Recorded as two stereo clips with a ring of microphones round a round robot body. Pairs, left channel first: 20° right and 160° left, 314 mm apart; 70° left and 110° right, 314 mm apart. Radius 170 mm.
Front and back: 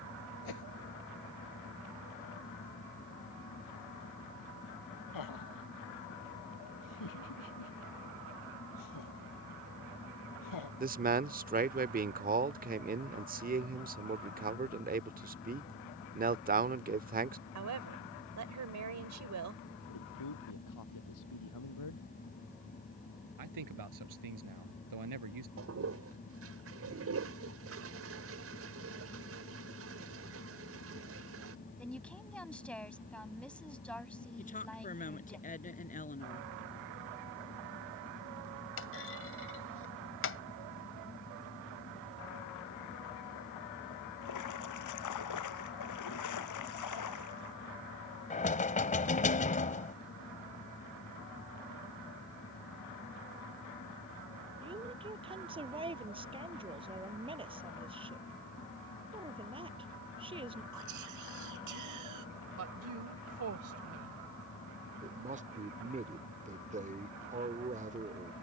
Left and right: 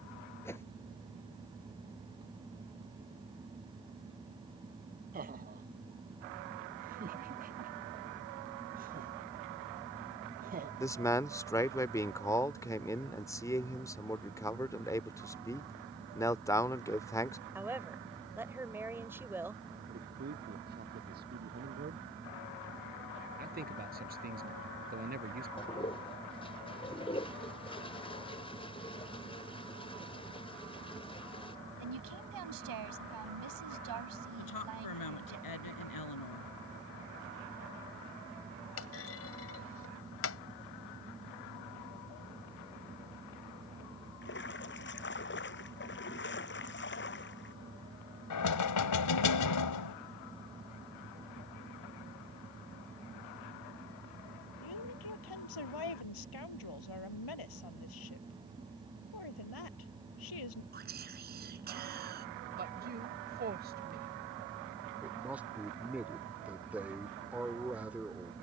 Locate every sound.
0.5 s a whoosh: 15° right
5.1 s laughter: 50° right
10.8 s a man speaking: 135° left
17.6 s a woman speaking: 165° left
19.9 s a man speaking: 50° right
23.4 s a man speaking: 175° right
25.6 s a toilet flushing: 135° left
31.8 s a woman speaking: 110° right
34.4 s a woman speaking: 45° left
38.8 s a clunk: 25° left
44.2 s a splash: 10° left
48.3 s knocking: 45° left
54.6 s a woman speaking: 85° left
60.7 s whispering: 175° right
62.6 s a woman speaking: 170° right
65.0 s a man speaking: 170° left